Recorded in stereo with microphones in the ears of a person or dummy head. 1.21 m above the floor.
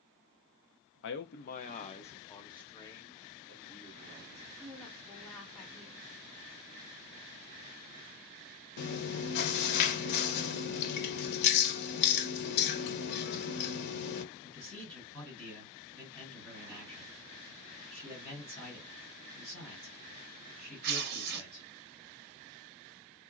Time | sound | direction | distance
1.0 | a man speaking | 65° left (ahead or behind) | 0.6 m
4.6 | a woman speaking | 10° left (ahead or behind) | 2 m
8.8 | chewing | 50° left (ahead or behind) | 0.7 m
14.4 | a man speaking | 10° left (ahead or behind) | 2.5 m
20.8 | tearing paper | 50° right (ahead or behind) | 0.7 m